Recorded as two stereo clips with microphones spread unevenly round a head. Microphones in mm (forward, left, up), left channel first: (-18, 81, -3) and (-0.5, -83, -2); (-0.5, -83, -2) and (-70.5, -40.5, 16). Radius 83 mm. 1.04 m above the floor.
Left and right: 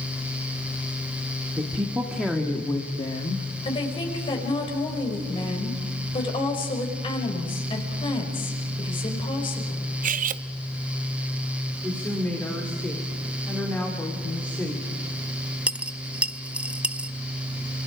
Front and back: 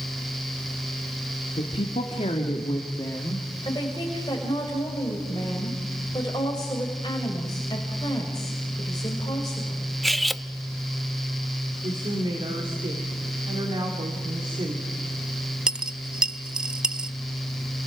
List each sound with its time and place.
1.6 s a woman speaking: 10° right, 2.5 m; by 3.5 s 50° left, 1.8 m
3.6 s a woman speaking: 35° left, 5 m
10.0 s cutlery clinking: 125° right, 0.7 m
11.8 s a woman speaking: 175° left, 3.5 m
15.7 s a dropped coin: 160° right, 0.7 m